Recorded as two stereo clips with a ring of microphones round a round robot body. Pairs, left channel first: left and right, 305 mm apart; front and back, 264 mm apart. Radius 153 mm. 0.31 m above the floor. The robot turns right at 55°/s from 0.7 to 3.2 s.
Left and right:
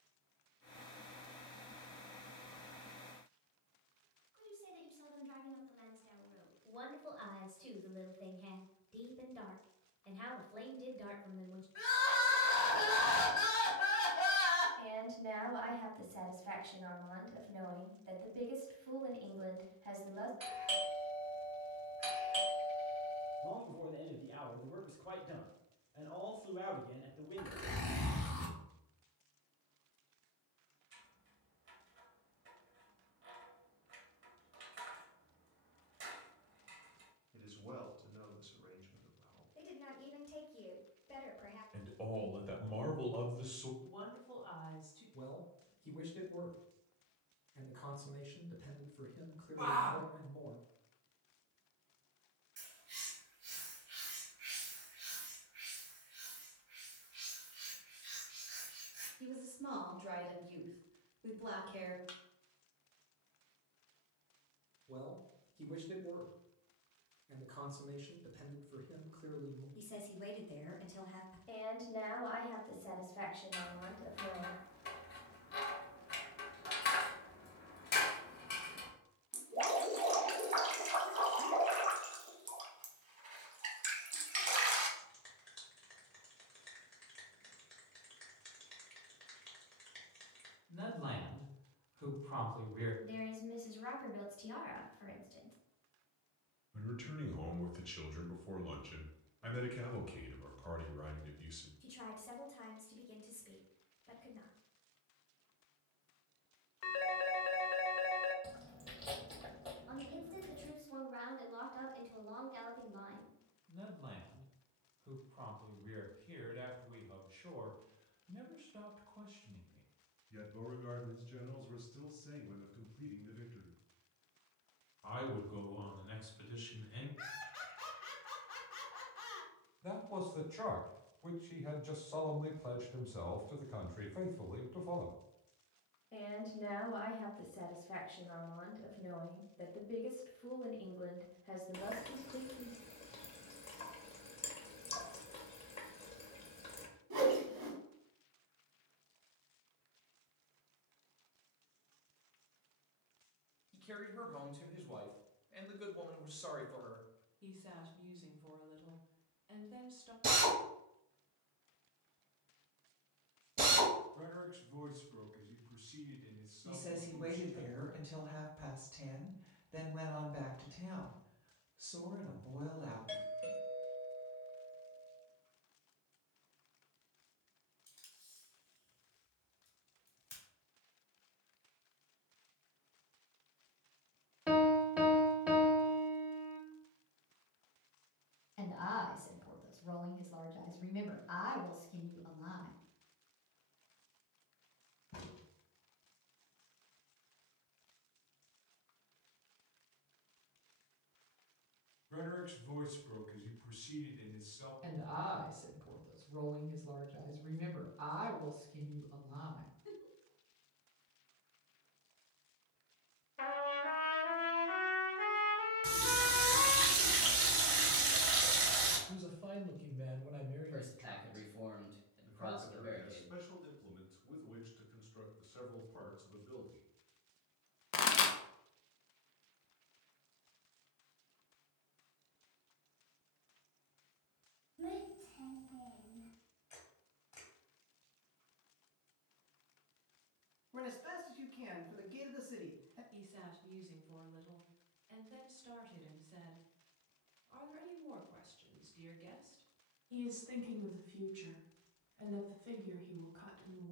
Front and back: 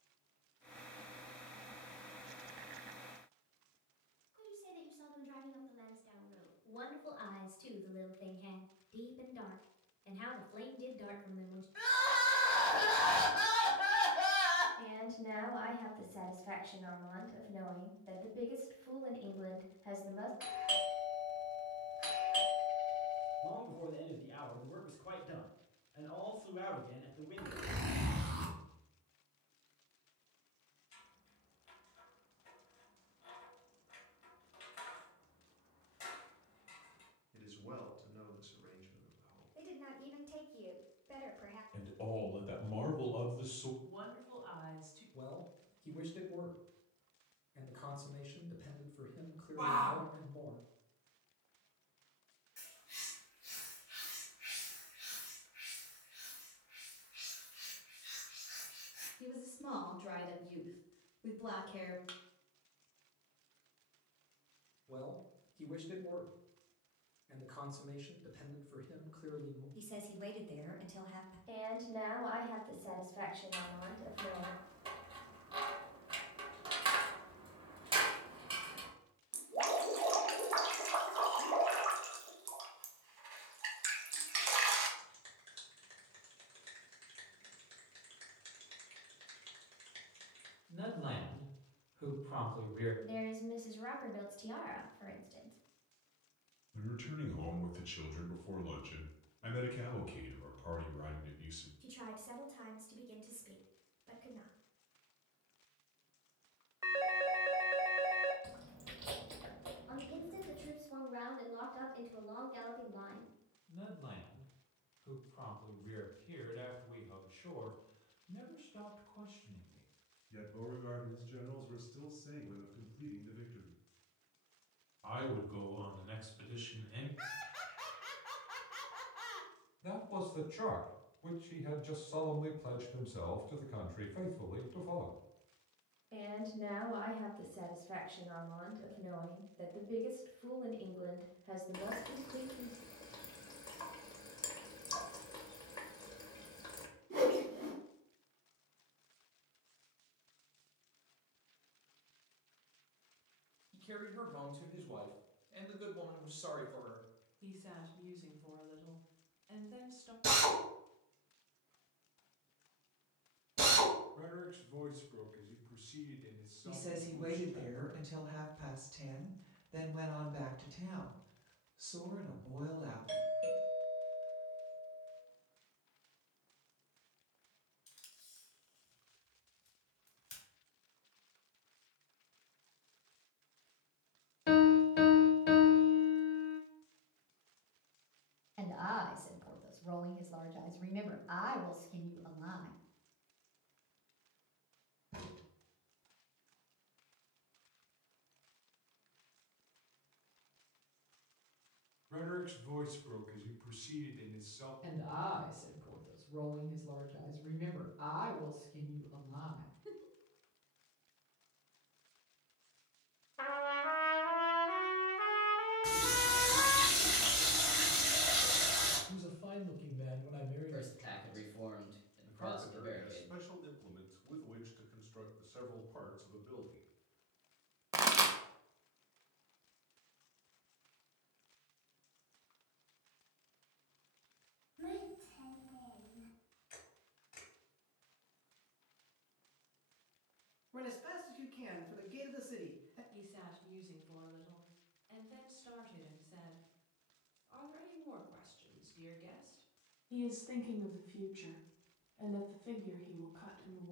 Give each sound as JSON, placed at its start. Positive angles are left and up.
{"t": 4.3, "sound": "a woman speaking", "azimuth_deg": -135, "distance_m": 1.7}
{"t": 6.7, "sound": "a woman speaking", "azimuth_deg": 5, "distance_m": 1.0}
{"t": 11.8, "sound": "crying", "azimuth_deg": 85, "distance_m": 1.3}
{"t": 14.8, "sound": "a woman speaking", "azimuth_deg": -110, "distance_m": 1.9}
{"t": 20.4, "sound": "a doorbell", "azimuth_deg": -105, "distance_m": 1.5}
{"t": 23.4, "sound": "a man speaking", "azimuth_deg": 30, "distance_m": 1.3}
{"t": 27.4, "sound": "a zipper", "azimuth_deg": 130, "distance_m": 1.5}
{"t": 30.9, "sound": "scissors", "azimuth_deg": -55, "distance_m": 0.8}
{"t": 37.3, "sound": "a man speaking", "azimuth_deg": -155, "distance_m": 1.0}
{"t": 39.5, "sound": "a woman speaking", "azimuth_deg": 115, "distance_m": 1.0}
{"t": 41.7, "sound": "a man speaking", "azimuth_deg": -5, "distance_m": 0.9}
{"t": 43.8, "sound": "a woman speaking", "azimuth_deg": 165, "distance_m": 1.9}
{"t": 45.1, "sound": "a man speaking", "azimuth_deg": 50, "distance_m": 1.2}
{"t": 49.6, "sound": "a shout", "azimuth_deg": -140, "distance_m": 1.9}
{"t": 52.6, "sound": "a bird", "azimuth_deg": -75, "distance_m": 1.2}
{"t": 59.2, "sound": "a woman speaking", "azimuth_deg": -90, "distance_m": 1.0}
{"t": 62.1, "sound": "a thud", "azimuth_deg": 85, "distance_m": 0.9}
{"t": 64.9, "sound": "a man speaking", "azimuth_deg": -100, "distance_m": 1.0}
{"t": 69.8, "sound": "a woman speaking", "azimuth_deg": 130, "distance_m": 1.1}
{"t": 71.5, "sound": "a woman speaking", "azimuth_deg": 135, "distance_m": 1.5}
{"t": 73.5, "sound": "scissors", "azimuth_deg": 125, "distance_m": 0.8}
{"t": 79.3, "sound": "dripping", "azimuth_deg": -155, "distance_m": 0.7}
{"t": 85.0, "sound": "a finger snap", "azimuth_deg": 175, "distance_m": 1.2}
{"t": 90.7, "sound": "a man speaking", "azimuth_deg": -135, "distance_m": 2.0}
{"t": 93.0, "sound": "a woman speaking", "azimuth_deg": 65, "distance_m": 1.4}
{"t": 96.7, "sound": "a man speaking", "azimuth_deg": 5, "distance_m": 0.9}
{"t": 101.8, "sound": "a woman speaking", "azimuth_deg": 150, "distance_m": 1.7}
{"t": 106.8, "sound": "a phone ringing", "azimuth_deg": 105, "distance_m": 0.6}
{"t": 108.4, "sound": "chewing", "azimuth_deg": 180, "distance_m": 2.0}
{"t": 109.9, "sound": "a woman speaking", "azimuth_deg": -135, "distance_m": 1.8}
{"t": 113.7, "sound": "a man speaking", "azimuth_deg": -40, "distance_m": 1.1}
{"t": 120.3, "sound": "a man speaking", "azimuth_deg": 65, "distance_m": 1.7}
{"t": 125.0, "sound": "a man speaking", "azimuth_deg": 130, "distance_m": 1.8}
{"t": 127.2, "sound": "laughter", "azimuth_deg": 90, "distance_m": 1.4}
{"t": 129.8, "sound": "a man speaking", "azimuth_deg": 20, "distance_m": 1.2}
{"t": 136.1, "sound": "a woman speaking", "azimuth_deg": 140, "distance_m": 1.0}
{"t": 141.7, "sound": "a running tap", "azimuth_deg": 55, "distance_m": 0.5}
{"t": 147.1, "sound": "a whoosh", "azimuth_deg": -120, "distance_m": 1.1}
{"t": 153.7, "sound": "a man speaking", "azimuth_deg": -175, "distance_m": 1.0}
{"t": 157.4, "sound": "a woman speaking", "azimuth_deg": -125, "distance_m": 0.8}
{"t": 160.2, "sound": "a drill", "azimuth_deg": -150, "distance_m": 0.9}
{"t": 164.2, "sound": "a man speaking", "azimuth_deg": -170, "distance_m": 1.9}
{"t": 166.7, "sound": "a woman speaking", "azimuth_deg": -160, "distance_m": 0.8}
{"t": 173.1, "sound": "a doorbell", "azimuth_deg": 165, "distance_m": 1.4}
{"t": 177.9, "sound": "tape being pulled", "azimuth_deg": 20, "distance_m": 1.1}
{"t": 184.5, "sound": "a piano", "azimuth_deg": -10, "distance_m": 0.6}
{"t": 188.6, "sound": "a woman speaking", "azimuth_deg": 100, "distance_m": 1.5}
{"t": 195.1, "sound": "a crack", "azimuth_deg": 125, "distance_m": 0.7}
{"t": 202.1, "sound": "a man speaking", "azimuth_deg": 135, "distance_m": 1.9}
{"t": 204.8, "sound": "a woman speaking", "azimuth_deg": -120, "distance_m": 2.0}
{"t": 209.8, "sound": "a giggle", "azimuth_deg": 110, "distance_m": 1.1}
{"t": 213.4, "sound": "a trumpet", "azimuth_deg": 60, "distance_m": 0.8}
{"t": 215.8, "sound": "a running tap", "azimuth_deg": -90, "distance_m": 0.9}
{"t": 219.1, "sound": "a man speaking", "azimuth_deg": -15, "distance_m": 1.0}
{"t": 220.7, "sound": "a man speaking", "azimuth_deg": -20, "distance_m": 1.4}
{"t": 222.2, "sound": "a man speaking", "azimuth_deg": 105, "distance_m": 1.6}
{"t": 227.9, "sound": "a pop", "azimuth_deg": 110, "distance_m": 0.5}
{"t": 234.8, "sound": "a child speaking", "azimuth_deg": -155, "distance_m": 0.9}
{"t": 236.7, "sound": "a camera shutter", "azimuth_deg": 35, "distance_m": 1.4}
{"t": 240.7, "sound": "a man speaking", "azimuth_deg": -165, "distance_m": 1.8}
{"t": 243.1, "sound": "a woman speaking", "azimuth_deg": -130, "distance_m": 1.4}
{"t": 250.1, "sound": "a woman speaking", "azimuth_deg": -85, "distance_m": 1.3}